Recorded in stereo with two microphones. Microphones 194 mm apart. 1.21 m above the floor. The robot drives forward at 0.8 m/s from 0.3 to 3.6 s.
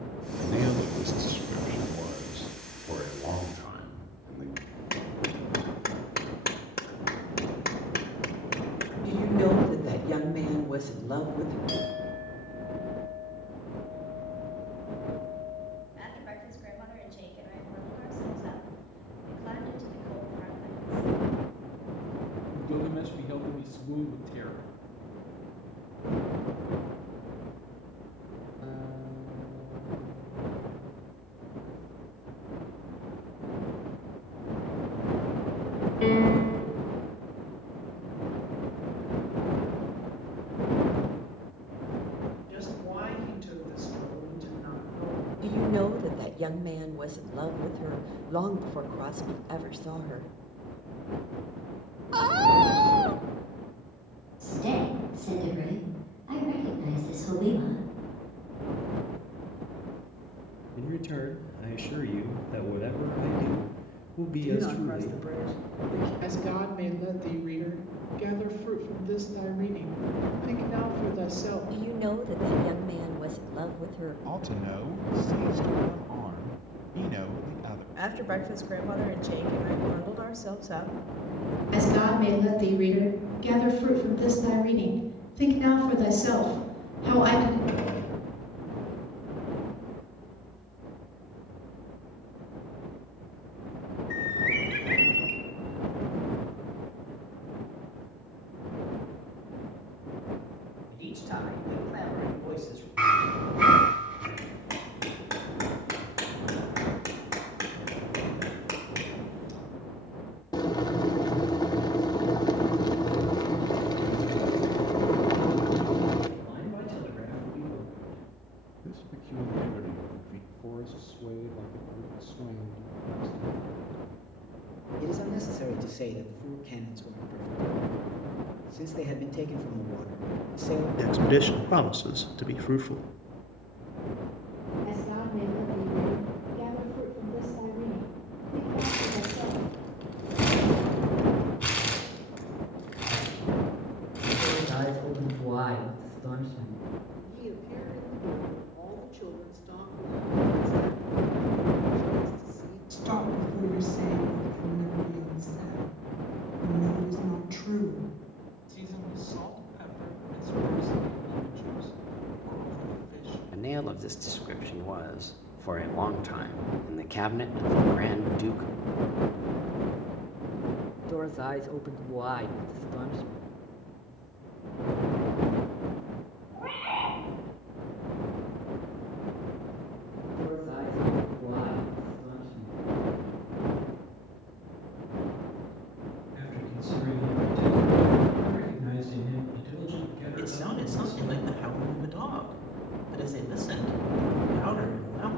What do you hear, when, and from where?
0.4 s a man speaking: 85° right, 0.7 m; by 4.5 s 15° right (ahead or behind), 2.5 m
4.6 s a clap: 55° left (ahead or behind), 0.9 m
9.1 s a woman speaking: 25° left (ahead or behind), 3 m
11.7 s a clink: 20° right (ahead or behind), 3.5 m
16.0 s a woman speaking: 5° right (ahead or behind), 7 m
22.5 s a man speaking: 80° left, 0.9 m
28.6 s a guitar: 30° right (ahead or behind), 1.5 m
36.0 s a piano: 40° left (ahead or behind), 2.5 m
42.5 s a woman speaking: 50° left (ahead or behind), 6.5 m
45.4 s a woman speaking: 25° right (ahead or behind), 1.0 m
52.1 s a scream: 25° right (ahead or behind), 0.6 m
54.4 s a woman speaking: 25° right (ahead or behind), 4 m
60.8 s a man speaking: 50° left (ahead or behind), 0.8 m
64.3 s a woman speaking: 20° left (ahead or behind), 3.5 m
66.2 s a woman speaking: 45° left (ahead or behind), 3 m
71.7 s a woman speaking: 25° right (ahead or behind), 0.9 m
74.2 s a man speaking: 20° right (ahead or behind), 0.5 m
78.0 s a woman speaking: 15° right (ahead or behind), 1.2 m
81.7 s a woman speaking: 65° left (ahead or behind), 5.5 m
87.7 s a gunshot: 40° left (ahead or behind), 1.1 m
94.1 s a bird: 80° left, 2 m
100.9 s a man speaking: 15° right (ahead or behind), 5 m
103.0 s hammering: 5° right (ahead or behind), 3 m
104.4 s a clap: 15° right (ahead or behind), 3 m
110.5 s boiling: 20° left (ahead or behind), 0.5 m
116.4 s a man speaking: 55° left (ahead or behind), 3 m
118.8 s a man speaking: 20° left (ahead or behind), 1.1 m
120.5 s a man speaking: 25° left (ahead or behind), 0.6 m
125.0 s a man speaking: 45° left (ahead or behind), 2 m
131.0 s a man speaking: 80° left, 0.6 m
134.8 s a woman speaking: 45° right (ahead or behind), 3 m
138.8 s crumpling: 5° left (ahead or behind), 2.5 m
144.4 s a man speaking: centre (ahead or behind), 6 m
147.2 s a woman speaking: 60° left (ahead or behind), 3.5 m
152.9 s a woman speaking: 20° right (ahead or behind), 3 m
158.7 s a woman speaking: 75° left (ahead or behind), 2.5 m
163.5 s a man speaking: 15° left (ahead or behind), 0.8 m
171.1 s a man speaking: 5° left (ahead or behind), 0.8 m
176.5 s a bird: 5° left (ahead or behind), 5.5 m
180.4 s a man speaking: 30° right (ahead or behind), 3 m
186.3 s a man speaking: 20° right (ahead or behind), 5 m
190.4 s a man speaking: 5° right (ahead or behind), 3 m